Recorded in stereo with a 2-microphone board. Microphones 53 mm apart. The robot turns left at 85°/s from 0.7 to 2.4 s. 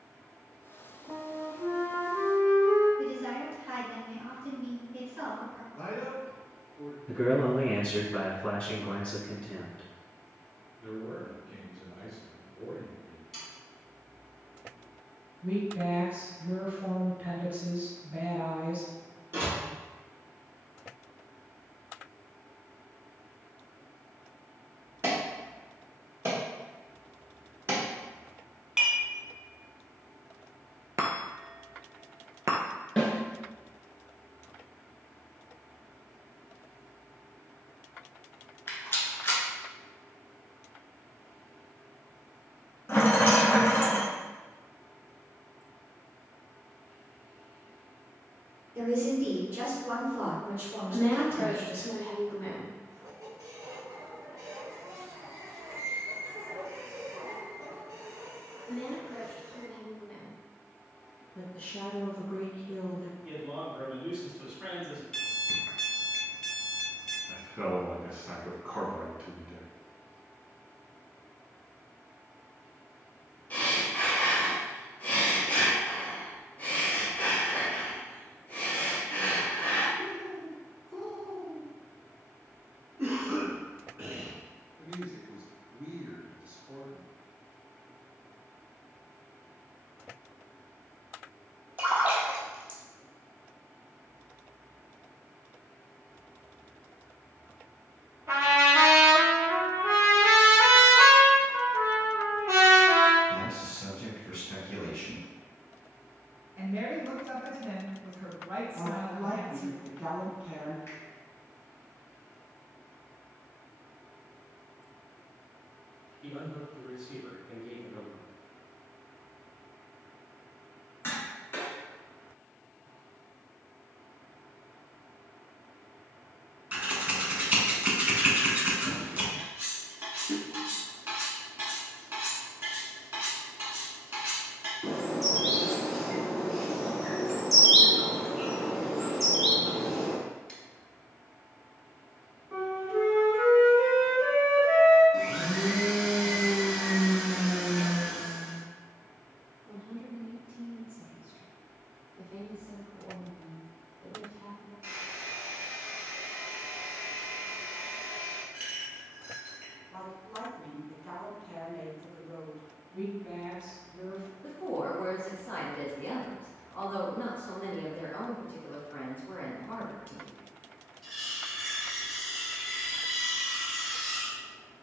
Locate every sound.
1.1 s a flute: 145° right, 2.0 m; by 2.9 s 100° left, 2.0 m
3.0 s a woman speaking: 40° right (ahead or behind), 1.9 m
5.7 s a man speaking: 50° left (ahead or behind), 2.0 m
7.1 s a man speaking: 25° left (ahead or behind), 1.4 m
10.8 s a man speaking: centre (ahead or behind), 1.5 m
13.3 s sawing: 5° left (ahead or behind), 1.7 m
15.4 s a woman speaking: 35° right (ahead or behind), 1.6 m
19.3 s a door slam: 45° right (ahead or behind), 1.5 m
25.0 s an alarm: 50° right (ahead or behind), 1.3 m
28.8 s dishes clattering: 10° right (ahead or behind), 0.9 m
31.0 s a chime: 80° right, 0.5 m
33.0 s a snare drum: 15° left (ahead or behind), 1.1 m
38.7 s a rattle: 50° left (ahead or behind), 0.8 m
42.9 s a rattle: 50° left (ahead or behind), 0.7 m
48.8 s a woman speaking: 40° right (ahead or behind), 1.9 m
50.9 s a woman speaking: 50° left (ahead or behind), 1.8 m
52.9 s a squeak: 85° right, 1.2 m
58.7 s a woman speaking: 15° left (ahead or behind), 1.0 m
61.4 s a woman speaking: 20° left (ahead or behind), 1.5 m
63.2 s a man speaking: 20° right (ahead or behind), 1.7 m
65.1 s an alarm clock: 10° left (ahead or behind), 0.7 m
67.3 s a man speaking: 25° right (ahead or behind), 1.4 m
73.5 s breathing: 35° left (ahead or behind), 1.6 m
80.0 s a bird: centre (ahead or behind), 0.7 m
83.0 s a cough: 45° right (ahead or behind), 1.5 m
84.8 s a woman speaking: 25° right (ahead or behind), 1.2 m
91.8 s a splash: 35° right (ahead or behind), 0.9 m
98.3 s a trumpet: 65° right (ahead or behind), 1.2 m
103.3 s a man speaking: 20° left (ahead or behind), 1.7 m
106.6 s a woman speaking: 50° right (ahead or behind), 1.6 m
108.8 s a woman speaking: 20° right (ahead or behind), 1.2 m
110.9 s a finger snap: 60° left (ahead or behind), 1.9 m
116.2 s a man speaking: 15° right (ahead or behind), 1.1 m
121.0 s tapping: 45° left (ahead or behind), 1.6 m
126.7 s scissors: 30° right (ahead or behind), 0.7 m
129.4 s cutlery clinking: 45° right (ahead or behind), 1.1 m
134.8 s a bird: centre (ahead or behind), 0.9 m
140.5 s scissors: 20° left (ahead or behind), 0.8 m
142.5 s a flute: 25° right (ahead or behind), 1.3 m
145.1 s a blender: centre (ahead or behind), 0.7 m
149.7 s a woman speaking: 30° right (ahead or behind), 1.5 m
154.8 s a hair dryer: 50° right (ahead or behind), 0.8 m
158.5 s a clink: 35° right (ahead or behind), 1.0 m
159.9 s a woman speaking: 10° left (ahead or behind), 1.2 m
162.9 s a woman speaking: 20° right (ahead or behind), 1.1 m
164.4 s a woman speaking: 40° left (ahead or behind), 1.2 m
171.0 s cutlery clinking: centre (ahead or behind), 0.9 m